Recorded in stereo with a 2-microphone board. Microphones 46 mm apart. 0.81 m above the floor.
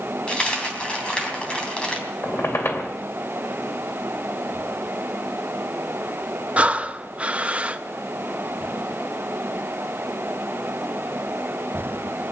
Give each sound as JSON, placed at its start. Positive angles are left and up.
{"t": 0.3, "sound": "a dropped coin", "side_deg": 25, "distance_m": 3.0}
{"t": 2.2, "sound": "a squeak", "side_deg": 65, "distance_m": 2.5}
{"t": 6.6, "sound": "breathing", "side_deg": -30, "distance_m": 0.6}